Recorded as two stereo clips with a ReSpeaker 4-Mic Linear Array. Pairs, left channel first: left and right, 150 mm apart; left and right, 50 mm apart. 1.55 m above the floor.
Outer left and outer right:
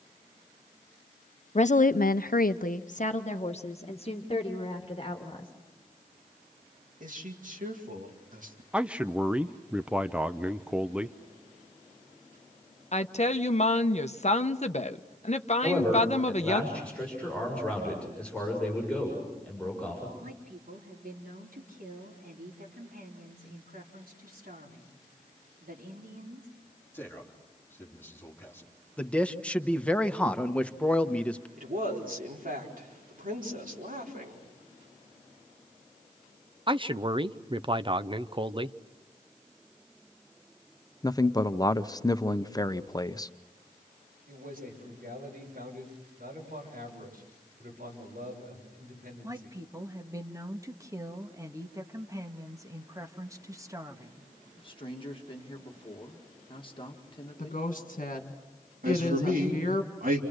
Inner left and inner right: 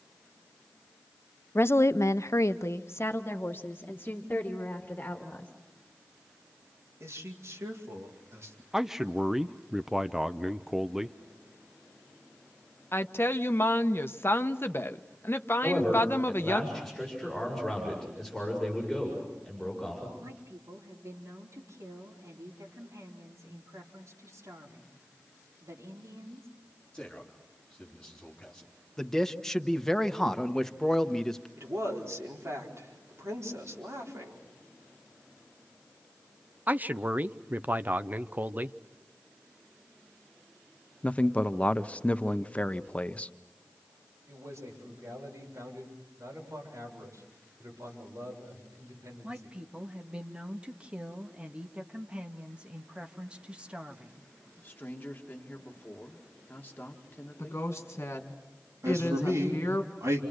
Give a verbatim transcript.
Resolute men hurriedly saddled their horses, and soon thirty were after the outlaws. Is she cheerful? I should worry, replied Ogden coldly. I tell you, man, your son's a belle, and a fine However, fathom of a young... She stretched her arms round it as far as they would go, and broke off. White people have been known to kill and eat their companions in preference to starving. But Indians... Sarah, said Missus Oldcastle. The dish should be very hot on which broiled meat is... It was, in fact, the princess laughing. I should worry, replied Ogden coldly. Nothing but a lot of sniveling fairy plays. It was a frugality founded not upon avarice, but upon the love of independence. White people have been known to kill and eat their companions in preference to starving. Strangers been here before? Now stop timidly. The ghost said, It is a mere... I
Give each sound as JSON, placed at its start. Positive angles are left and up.
{"t": 1.6, "sound": "a woman speaking", "side_deg": 45, "distance_m": 0.6}
{"t": 7.0, "sound": "a man speaking", "side_deg": -60, "distance_m": 2.5}
{"t": 8.7, "sound": "a man speaking", "side_deg": -10, "distance_m": 0.6}
{"t": 12.9, "sound": "a woman speaking", "side_deg": 50, "distance_m": 0.9}
{"t": 15.6, "sound": "a man speaking", "side_deg": 10, "distance_m": 6.5}
{"t": 20.2, "sound": "a woman speaking", "side_deg": -85, "distance_m": 3.5}
{"t": 26.9, "sound": "a man speaking", "side_deg": 15, "distance_m": 3.5}
{"t": 29.0, "sound": "a man speaking", "side_deg": 10, "distance_m": 1.1}
{"t": 31.6, "sound": "a woman speaking", "side_deg": -70, "distance_m": 4.0}
{"t": 36.7, "sound": "a man speaking", "side_deg": -35, "distance_m": 0.6}
{"t": 41.0, "sound": "a man speaking", "side_deg": 25, "distance_m": 0.8}
{"t": 44.3, "sound": "a man speaking", "side_deg": -75, "distance_m": 6.5}
{"t": 49.2, "sound": "a woman speaking", "side_deg": -20, "distance_m": 1.5}
{"t": 54.6, "sound": "a man speaking", "side_deg": 35, "distance_m": 1.9}
{"t": 57.4, "sound": "a woman speaking", "side_deg": 55, "distance_m": 1.9}
{"t": 58.8, "sound": "a man speaking", "side_deg": -75, "distance_m": 3.5}